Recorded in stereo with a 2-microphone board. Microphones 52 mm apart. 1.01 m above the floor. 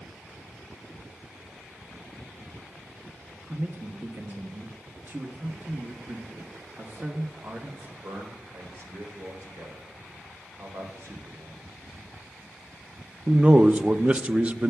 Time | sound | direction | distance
3.5 | a man speaking | 40° right (ahead or behind) | 1.2 m
8.0 | a man speaking | 75° right (ahead or behind) | 3.5 m
13.3 | a man speaking | 25° right (ahead or behind) | 0.5 m